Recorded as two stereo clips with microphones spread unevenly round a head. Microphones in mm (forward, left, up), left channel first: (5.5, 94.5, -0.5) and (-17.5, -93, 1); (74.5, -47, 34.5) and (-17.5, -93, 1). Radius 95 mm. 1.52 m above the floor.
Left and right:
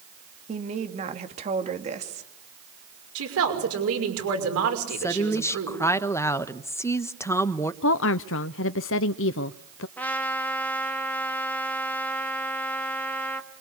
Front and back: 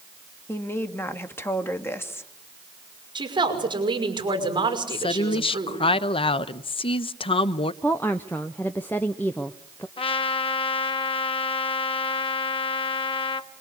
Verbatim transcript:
He need not have told her this. She felt such a leaning towards immodesty that she was a prude. Suddenly she cried aloud and seized Tom Morton. Paul Armstrong had a besetting evil. The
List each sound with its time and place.
0.5 s a woman speaking: 40° right, 2.5 m
3.1 s a woman speaking: 110° right, 6 m
4.9 s a woman speaking: 5° left, 1.1 m
7.8 s a woman speaking: 110° left, 0.6 m
10.0 s a trumpet: straight ahead, 2 m